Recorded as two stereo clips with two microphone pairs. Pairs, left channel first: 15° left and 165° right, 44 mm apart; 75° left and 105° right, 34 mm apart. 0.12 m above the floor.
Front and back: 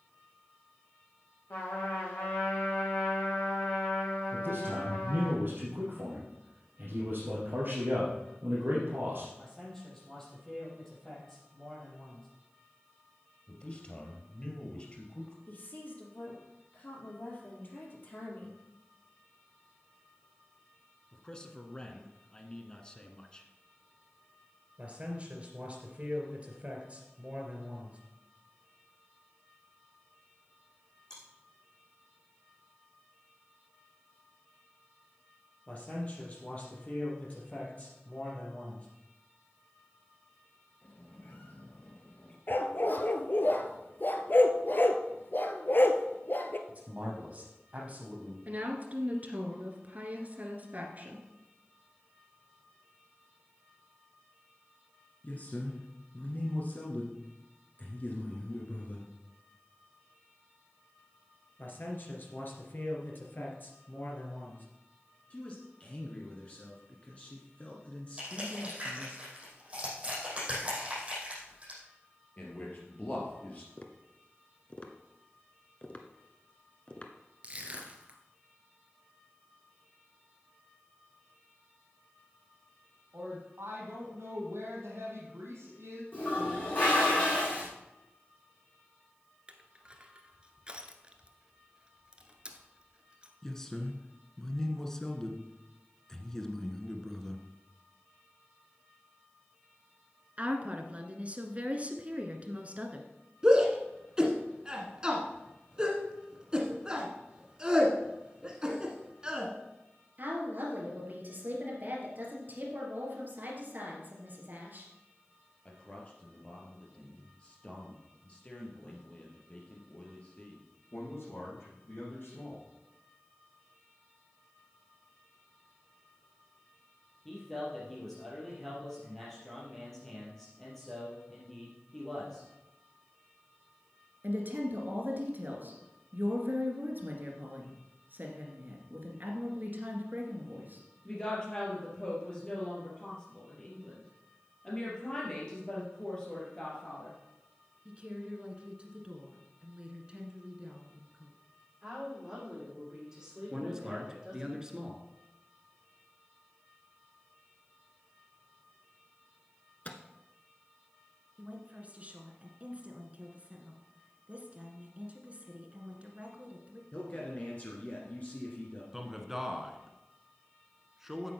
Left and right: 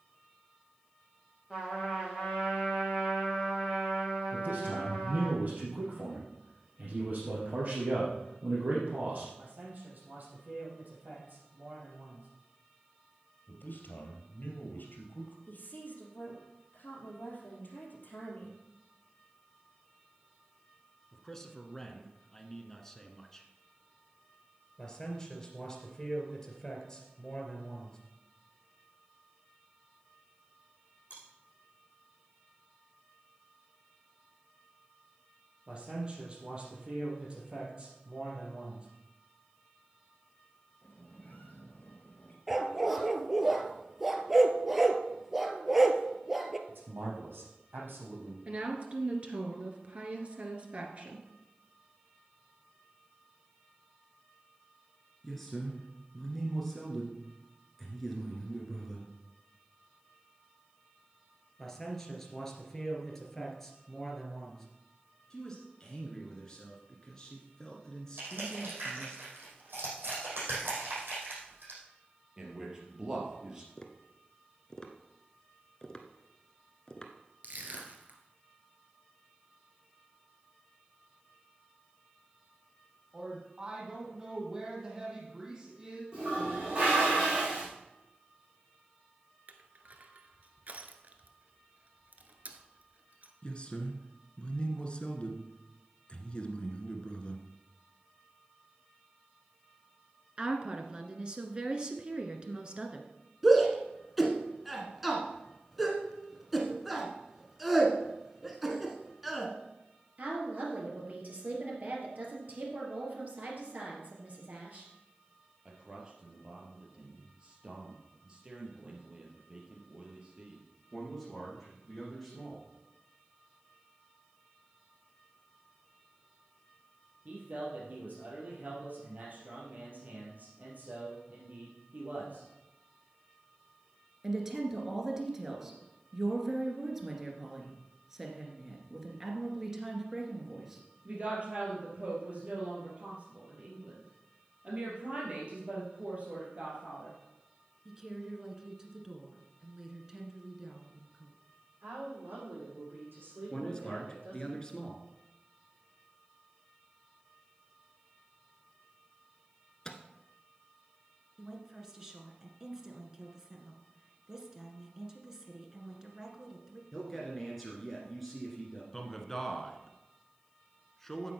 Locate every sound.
1.5 s a trumpet: 15° right, 5 m
4.3 s a man speaking: 130° right, 3 m
9.4 s a man speaking: 65° right, 5 m
13.5 s a man speaking: 70° left, 2.5 m
15.5 s a woman speaking: 45° left, 3.5 m
21.1 s a man speaking: 30° left, 1.2 m
24.8 s a man speaking: 145° left, 2 m
31.1 s chewing: 60° right, 6 m
35.7 s a man speaking: 45° right, 3.5 m
40.8 s a squeak: 50° left, 2 m
42.5 s a dog barking: 20° right, 0.9 m
46.7 s a man speaking: 115° right, 5 m
48.5 s a woman speaking: 140° right, 1.8 m
55.2 s a man speaking: 5° right, 2 m
61.6 s a man speaking: straight ahead, 2.5 m
65.3 s a man speaking: 25° left, 1.6 m
68.2 s crushing: 105° right, 5.5 m
72.4 s a man speaking: 35° right, 3.5 m
73.8 s tapping: 30° left, 1.0 m
77.4 s crushing: 115° right, 1.9 m
83.1 s a woman speaking: 175° right, 3.5 m
86.1 s a toilet flushing: 45° right, 5 m
89.5 s crushing: 115° right, 1.0 m
93.4 s a man speaking: 80° left, 1.3 m
100.4 s a woman speaking: 145° right, 1.3 m
103.4 s a shout: 170° left, 1.4 m
110.2 s a woman speaking: 135° right, 3 m
115.7 s a man speaking: 45° right, 3 m
120.9 s a man speaking: 15° right, 5 m
127.2 s a man speaking: 70° right, 3.5 m
134.2 s a woman speaking: straight behind, 2 m
141.1 s a woman speaking: 60° right, 3 m
147.8 s a woman speaking: 160° right, 1.6 m
151.8 s a woman speaking: 90° right, 6.5 m
153.5 s a man speaking: 125° left, 1.7 m
159.8 s a microwave: 25° left, 1.0 m
161.4 s a woman speaking: 165° right, 1.7 m
166.9 s a man speaking: 15° right, 2.0 m
168.9 s a man speaking: 125° left, 1.4 m